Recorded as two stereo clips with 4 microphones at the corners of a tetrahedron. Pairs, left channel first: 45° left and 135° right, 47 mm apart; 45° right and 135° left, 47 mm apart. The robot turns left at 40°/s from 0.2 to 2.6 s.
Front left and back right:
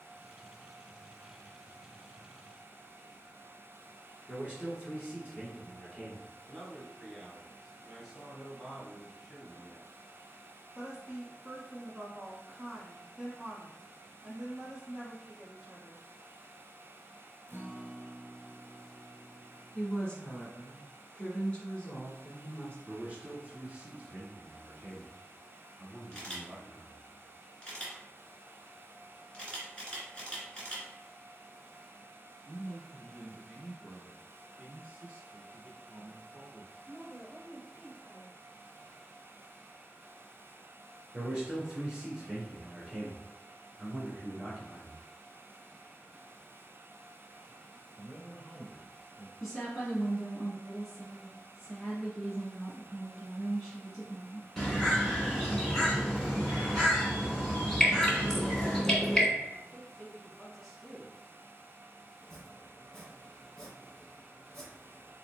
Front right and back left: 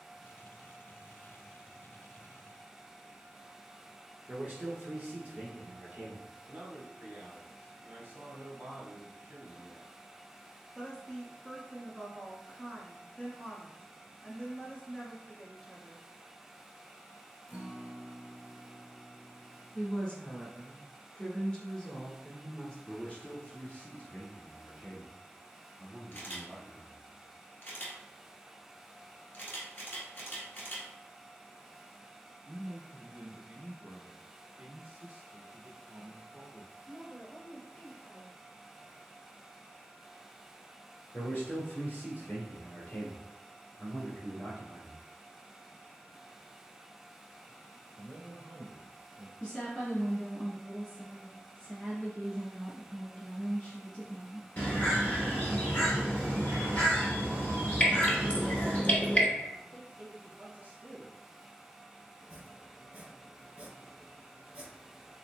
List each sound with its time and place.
4.3 s a man speaking: 170° left, 1.2 m
6.5 s a man speaking: 150° left, 1.9 m
10.8 s a woman speaking: 90° right, 1.2 m
17.5 s a guitar: 145° right, 1.6 m
19.8 s a woman speaking: 5° left, 1.4 m
22.9 s a man speaking: 90° right, 1.7 m
26.1 s a camera shutter: 20° right, 1.6 m
32.5 s a man speaking: 175° left, 1.7 m
36.9 s a woman speaking: 10° right, 2 m
41.1 s a man speaking: 45° right, 1.8 m
48.0 s a man speaking: straight ahead, 1.6 m
49.4 s a woman speaking: 40° right, 1.6 m
54.6 s a bird: 30° right, 1.9 m
57.8 s dripping: 25° right, 1.3 m
59.6 s a man speaking: 140° left, 1.4 m
62.2 s chopping: 125° left, 1.7 m